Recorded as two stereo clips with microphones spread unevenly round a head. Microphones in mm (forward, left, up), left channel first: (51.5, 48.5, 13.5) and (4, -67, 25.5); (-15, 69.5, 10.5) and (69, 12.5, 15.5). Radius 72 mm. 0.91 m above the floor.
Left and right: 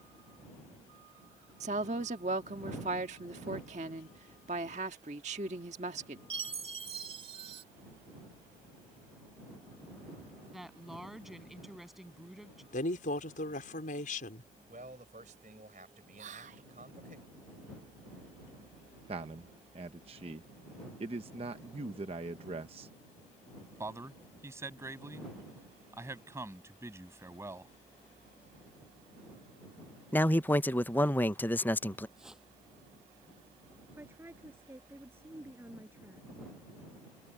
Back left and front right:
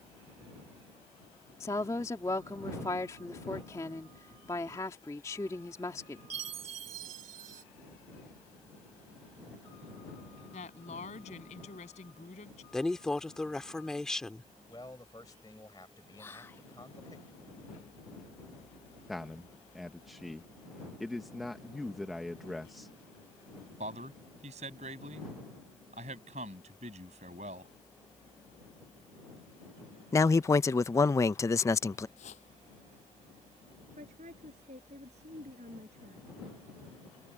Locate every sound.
1.6 s a woman speaking: 150° right
6.3 s a chime: 70° right
10.5 s a woman speaking: 160° left
12.7 s a woman speaking: 60° left
14.7 s a man speaking: 150° right
16.2 s whispering: 145° right
19.1 s a man speaking: 125° right
23.8 s a man speaking: 45° right
30.1 s a man speaking: 125° left
32.2 s a whoosh: 160° left
34.0 s a woman speaking: 40° right